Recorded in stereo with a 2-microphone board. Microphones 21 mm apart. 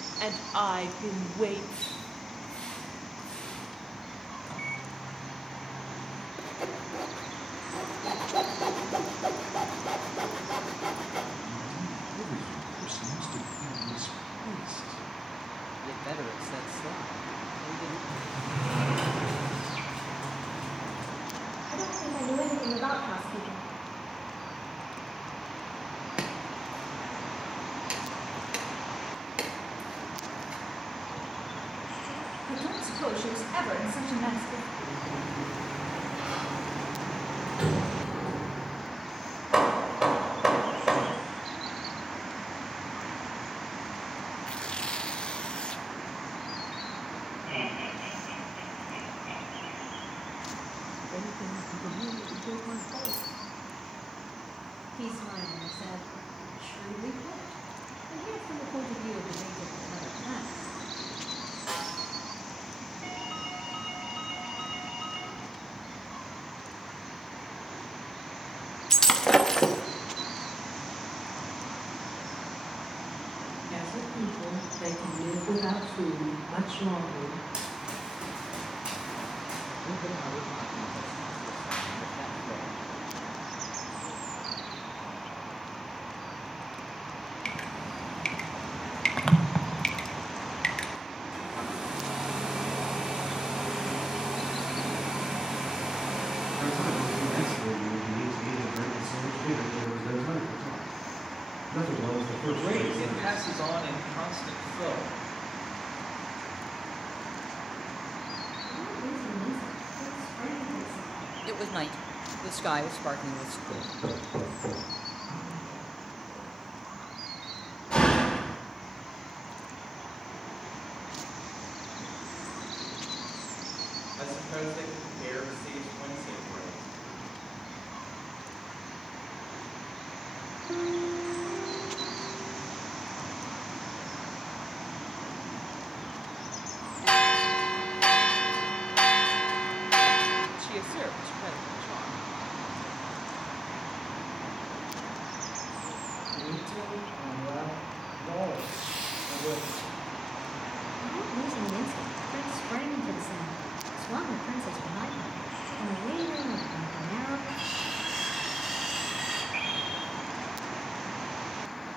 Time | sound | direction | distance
0.2 | a woman speaking | 55° right (ahead or behind) | 0.9 m
1.7 | a splash | 60° left (ahead or behind) | 3 m
4.5 | a microwave | 40° left (ahead or behind) | 0.6 m
6.4 | sawing | 30° right (ahead or behind) | 1.0 m
11.4 | a man speaking | 75° right (ahead or behind) | 1.5 m
15.8 | a man speaking | 60° right (ahead or behind) | 1.0 m
18.1 | a sliding door | 55° right (ahead or behind) | 2.5 m
21.7 | a woman speaking | 5° left (ahead or behind) | 1.9 m
26.2 | chopping | 75° right (ahead or behind) | 1.4 m
32.5 | a woman speaking | 85° right | 2.5 m
34.8 | a sliding door | 70° right (ahead or behind) | 2.5 m
39.5 | hammering | 30° right (ahead or behind) | 1.5 m
44.5 | tearing paper | 65° left (ahead or behind) | 0.6 m
47.5 | laughter | 45° right (ahead or behind) | 6.5 m
51.0 | a man speaking | 35° left (ahead or behind) | 1.0 m
53.0 | a dropped coin | 20° right (ahead or behind) | 1.3 m
55.0 | a woman speaking | 45° right (ahead or behind) | 1.8 m
61.7 | a snare drum | 25° right (ahead or behind) | 3.5 m
63.0 | a ringtone | 60° right (ahead or behind) | 3.5 m
68.9 | breaking glass | 25° left (ahead or behind) | 0.9 m
73.7 | a woman speaking | 30° right (ahead or behind) | 3.5 m
77.5 | running footsteps | 70° right (ahead or behind) | 4 m
79.8 | a man speaking | 70° left (ahead or behind) | 1.1 m
81.7 | a clap | 60° left (ahead or behind) | 3 m
87.5 | dripping | 40° left (ahead or behind) | 0.8 m
91.3 | a hair dryer | 60° right (ahead or behind) | 3.5 m
96.6 | a man speaking | 65° right (ahead or behind) | 5.5 m
102.5 | a man speaking | 75° right (ahead or behind) | 2.5 m
108.7 | a woman speaking | 20° right (ahead or behind) | 3 m
111.5 | a man speaking | 5° left (ahead or behind) | 0.8 m
113.7 | hammering | 20° right (ahead or behind) | 1.3 m
115.3 | a running tap | 60° right (ahead or behind) | 3 m
117.9 | a door slam | 55° left (ahead or behind) | 2 m
124.2 | a woman speaking | 45° right (ahead or behind) | 4.5 m
130.7 | a piano | 45° right (ahead or behind) | 1.1 m
137.0 | a bell | 75° left (ahead or behind) | 0.6 m
140.6 | a woman speaking | 75° right (ahead or behind) | 0.6 m
146.3 | a man speaking | 40° right (ahead or behind) | 2 m
148.6 | tearing paper | 85° right | 3.5 m
151.0 | a woman speaking | 35° right (ahead or behind) | 1.8 m
157.5 | cutlery clinking | 25° right (ahead or behind) | 5 m
159.5 | a scream | 30° right (ahead or behind) | 5.5 m